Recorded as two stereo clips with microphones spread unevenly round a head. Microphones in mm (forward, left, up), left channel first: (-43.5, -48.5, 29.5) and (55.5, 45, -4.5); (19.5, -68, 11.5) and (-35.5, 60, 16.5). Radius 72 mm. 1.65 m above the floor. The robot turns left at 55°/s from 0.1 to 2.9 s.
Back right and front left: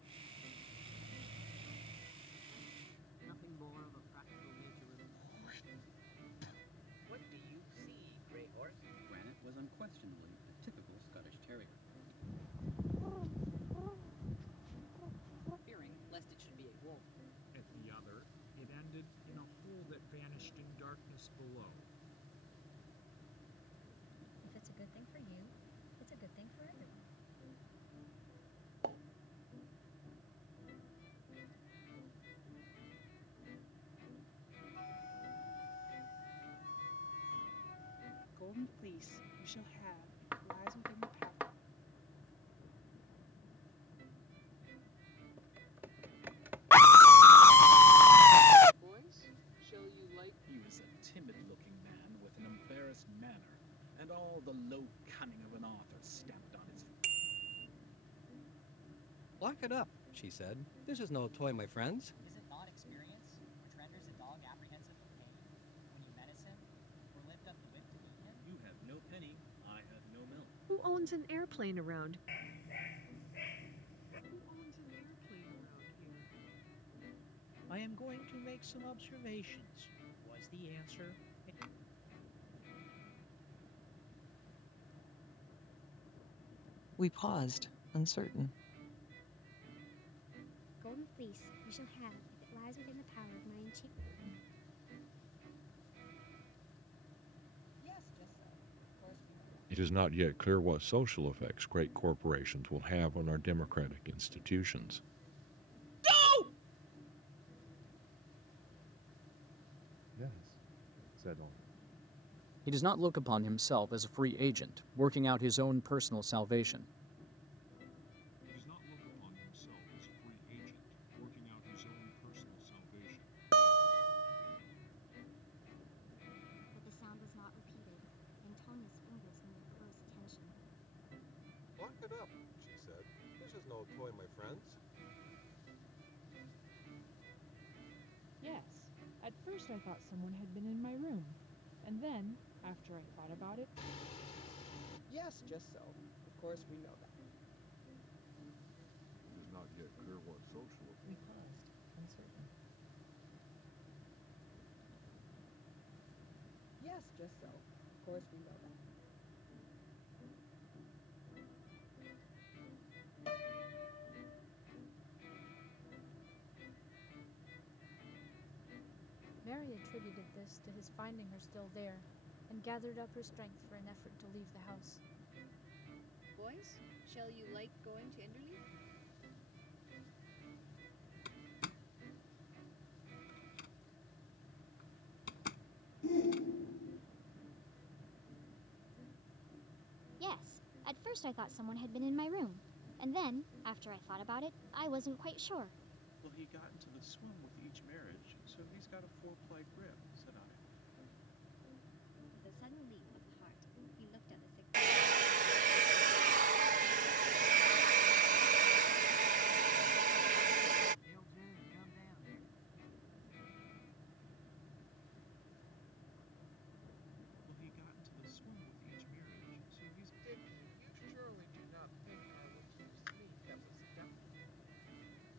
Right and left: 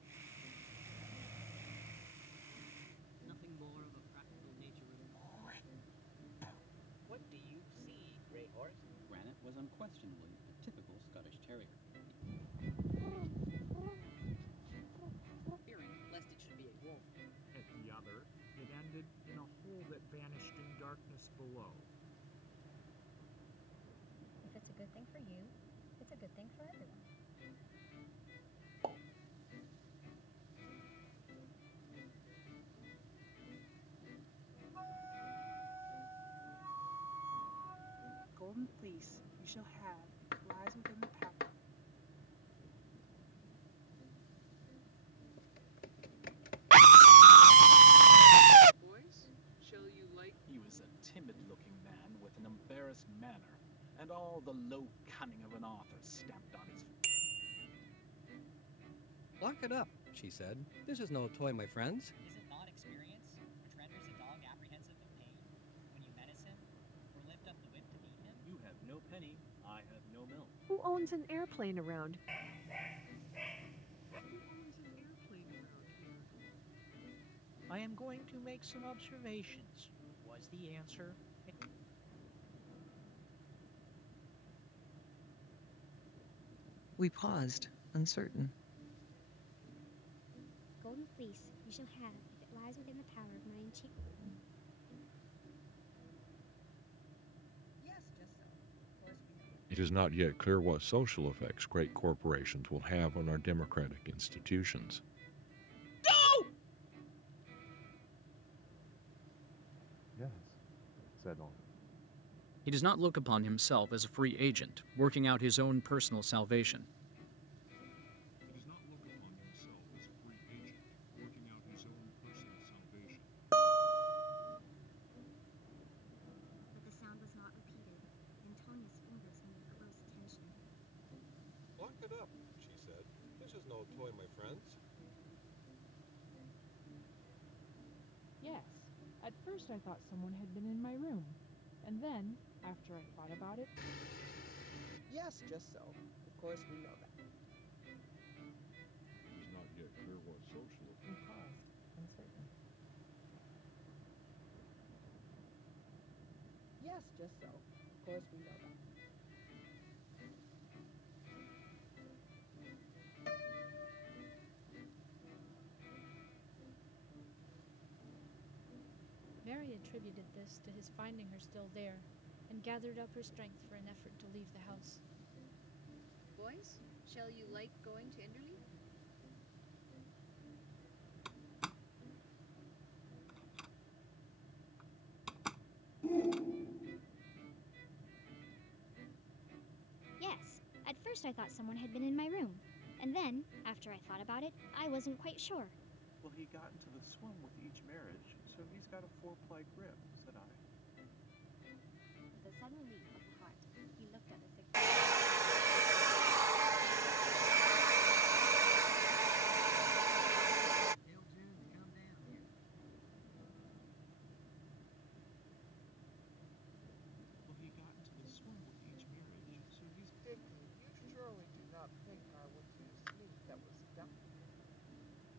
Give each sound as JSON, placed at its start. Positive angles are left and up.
{"t": 0.7, "sound": "a microwave", "azimuth_deg": 60}
{"t": 3.2, "sound": "a man speaking", "azimuth_deg": 155}
{"t": 5.1, "sound": "throat clearing", "azimuth_deg": -145}
{"t": 7.1, "sound": "a man speaking", "azimuth_deg": 65}
{"t": 9.1, "sound": "a man speaking", "azimuth_deg": 65}
{"t": 12.2, "sound": "a bird", "azimuth_deg": 145}
{"t": 15.7, "sound": "a man speaking", "azimuth_deg": -100}
{"t": 17.5, "sound": "a man speaking", "azimuth_deg": -140}
{"t": 24.4, "sound": "a woman speaking", "azimuth_deg": -145}
{"t": 28.8, "sound": "a pop", "azimuth_deg": 60}
{"t": 34.8, "sound": "a flute", "azimuth_deg": -170}
{"t": 38.4, "sound": "a woman speaking", "azimuth_deg": -175}
{"t": 40.3, "sound": "knocking", "azimuth_deg": -40}
{"t": 45.4, "sound": "typing on a keyboard", "azimuth_deg": -40}
{"t": 46.7, "sound": "a scream", "azimuth_deg": 150}
{"t": 48.8, "sound": "a woman speaking", "azimuth_deg": 105}
{"t": 50.5, "sound": "a man speaking", "azimuth_deg": 20}
{"t": 57.0, "sound": "a bicycle bell", "azimuth_deg": 80}
{"t": 59.4, "sound": "a man speaking", "azimuth_deg": -100}
{"t": 62.2, "sound": "a man speaking", "azimuth_deg": 160}
{"t": 68.3, "sound": "a man speaking", "azimuth_deg": 35}
{"t": 70.7, "sound": "a woman speaking", "azimuth_deg": 40}
{"t": 72.3, "sound": "a dog barking", "azimuth_deg": -155}
{"t": 74.3, "sound": "a woman speaking", "azimuth_deg": -100}
{"t": 77.7, "sound": "a man speaking", "azimuth_deg": -165}
{"t": 81.6, "sound": "a clap", "azimuth_deg": -40}
{"t": 87.0, "sound": "a woman speaking", "azimuth_deg": -80}
{"t": 90.8, "sound": "a woman speaking", "azimuth_deg": -110}
{"t": 94.0, "sound": "a splash", "azimuth_deg": 85}
{"t": 97.8, "sound": "a woman speaking", "azimuth_deg": -90}
{"t": 99.7, "sound": "a man speaking", "azimuth_deg": 75}
{"t": 106.0, "sound": "a shout", "azimuth_deg": -15}
{"t": 110.2, "sound": "a man speaking", "azimuth_deg": 15}
{"t": 112.7, "sound": "a man speaking", "azimuth_deg": 110}
{"t": 118.5, "sound": "a man speaking", "azimuth_deg": -95}
{"t": 123.5, "sound": "a guitar", "azimuth_deg": 45}
{"t": 126.8, "sound": "a woman speaking", "azimuth_deg": -80}
{"t": 131.8, "sound": "a man speaking", "azimuth_deg": 160}
{"t": 138.4, "sound": "a woman speaking", "azimuth_deg": -10}
{"t": 143.8, "sound": "hammering", "azimuth_deg": -90}
{"t": 145.1, "sound": "a woman speaking", "azimuth_deg": 175}
{"t": 149.3, "sound": "a man speaking", "azimuth_deg": -25}
{"t": 151.1, "sound": "a woman speaking", "azimuth_deg": 10}
{"t": 156.8, "sound": "a woman speaking", "azimuth_deg": 175}
{"t": 163.3, "sound": "a piano", "azimuth_deg": -85}
{"t": 169.4, "sound": "a woman speaking", "azimuth_deg": 155}
{"t": 176.4, "sound": "a woman speaking", "azimuth_deg": 85}
{"t": 181.2, "sound": "a door slam", "azimuth_deg": -160}
{"t": 186.0, "sound": "a shout", "azimuth_deg": -145}
{"t": 190.2, "sound": "a woman speaking", "azimuth_deg": -15}
{"t": 196.2, "sound": "a woman speaking", "azimuth_deg": -140}
{"t": 202.3, "sound": "a woman speaking", "azimuth_deg": -170}
{"t": 204.7, "sound": "a hair dryer", "azimuth_deg": 55}
{"t": 211.1, "sound": "a man speaking", "azimuth_deg": -60}
{"t": 217.5, "sound": "a woman speaking", "azimuth_deg": -115}
{"t": 220.2, "sound": "a woman speaking", "azimuth_deg": 45}
{"t": 223.1, "sound": "a clap", "azimuth_deg": -150}